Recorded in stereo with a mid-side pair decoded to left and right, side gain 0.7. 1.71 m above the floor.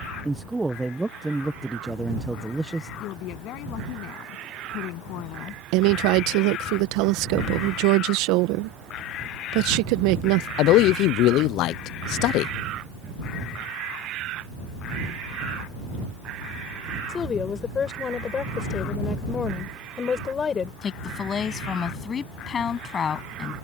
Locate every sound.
0.2 s a man speaking: 10° right
3.0 s a woman speaking: 60° left
5.7 s a woman speaking: 70° right
10.6 s a man speaking: 60° left
17.1 s a woman speaking: 30° left
20.8 s a woman speaking: 35° left